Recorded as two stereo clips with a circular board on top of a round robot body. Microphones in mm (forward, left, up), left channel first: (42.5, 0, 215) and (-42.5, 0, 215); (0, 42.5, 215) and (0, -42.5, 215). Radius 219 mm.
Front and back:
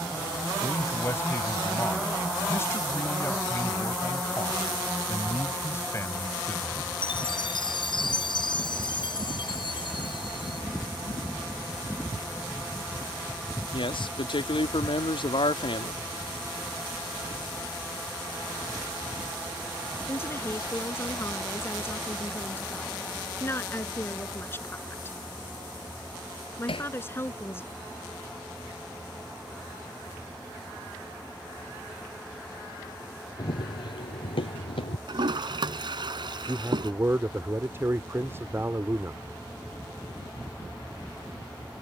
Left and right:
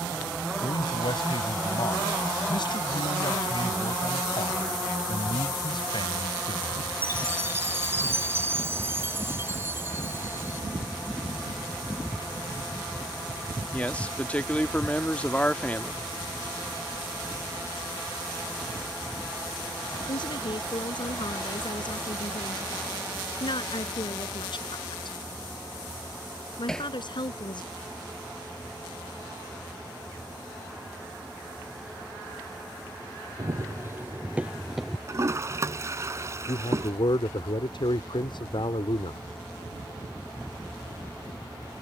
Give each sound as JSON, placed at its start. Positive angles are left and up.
{"t": 0.6, "sound": "a man speaking", "azimuth_deg": 60}
{"t": 7.0, "sound": "a chime", "azimuth_deg": -25}
{"t": 13.7, "sound": "a man speaking", "azimuth_deg": 15}
{"t": 20.1, "sound": "a woman speaking", "azimuth_deg": 65}
{"t": 26.7, "sound": "hammering", "azimuth_deg": 5}
{"t": 33.4, "sound": "running footsteps", "azimuth_deg": -40}
{"t": 35.1, "sound": "a toilet flushing", "azimuth_deg": -145}
{"t": 36.5, "sound": "a man speaking", "azimuth_deg": 115}